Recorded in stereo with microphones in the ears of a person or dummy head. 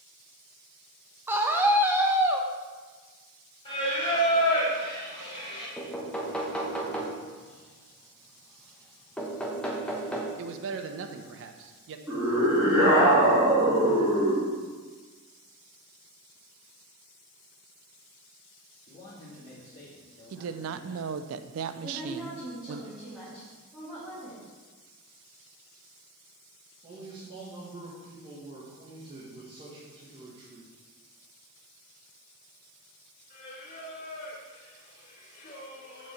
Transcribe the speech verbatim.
It was better than nothing, perhaps, yet... He did not know that that machine would... Well, what was it? Only a small number of people were acquainted with such a particular tree.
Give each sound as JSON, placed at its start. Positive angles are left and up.
{"t": 1.3, "sound": "a scream", "side_deg": -15, "distance_m": 1.0}
{"t": 3.6, "sound": "singing", "side_deg": 30, "distance_m": 2.5}
{"t": 5.8, "sound": "knocking", "side_deg": 5, "distance_m": 1.0}
{"t": 10.4, "sound": "a man speaking", "side_deg": -70, "distance_m": 1.0}
{"t": 12.1, "sound": "a scream", "side_deg": -15, "distance_m": 3.5}
{"t": 18.9, "sound": "a man speaking", "side_deg": 35, "distance_m": 2.5}
{"t": 20.3, "sound": "a woman speaking", "side_deg": -70, "distance_m": 0.6}
{"t": 21.8, "sound": "a woman speaking", "side_deg": -5, "distance_m": 2.5}
{"t": 26.8, "sound": "a man speaking", "side_deg": -30, "distance_m": 1.9}
{"t": 33.3, "sound": "singing", "side_deg": 50, "distance_m": 2.5}